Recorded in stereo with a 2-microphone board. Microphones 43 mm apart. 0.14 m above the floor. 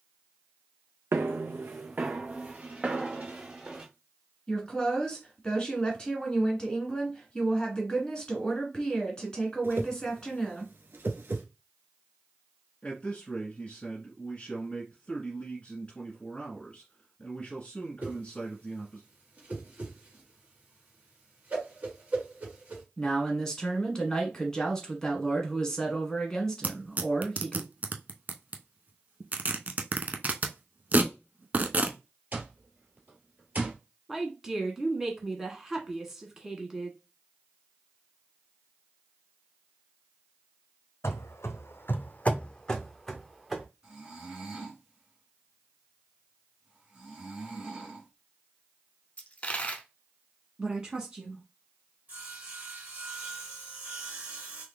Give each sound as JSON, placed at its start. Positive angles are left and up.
{"t": 1.1, "sound": "footsteps", "side_deg": -75, "distance_m": 0.7}
{"t": 4.5, "sound": "a woman speaking", "side_deg": 15, "distance_m": 1.7}
{"t": 9.6, "sound": "a whoosh", "side_deg": -60, "distance_m": 1.0}
{"t": 12.8, "sound": "a man speaking", "side_deg": 25, "distance_m": 1.6}
{"t": 18.0, "sound": "a whoosh", "side_deg": -35, "distance_m": 2.0}
{"t": 23.0, "sound": "a man speaking", "side_deg": 15, "distance_m": 1.2}
{"t": 26.6, "sound": "tearing paper", "side_deg": -40, "distance_m": 0.5}
{"t": 32.3, "sound": "an alarm clock", "side_deg": -35, "distance_m": 2.0}
{"t": 34.1, "sound": "a woman speaking", "side_deg": -10, "distance_m": 1.2}
{"t": 41.0, "sound": "running footsteps", "side_deg": 80, "distance_m": 0.6}
{"t": 43.8, "sound": "snoring", "side_deg": -15, "distance_m": 1.9}
{"t": 49.2, "sound": "a dropped coin", "side_deg": 30, "distance_m": 0.6}
{"t": 50.6, "sound": "a woman speaking", "side_deg": -20, "distance_m": 1.3}
{"t": 52.1, "sound": "sawing", "side_deg": -40, "distance_m": 2.0}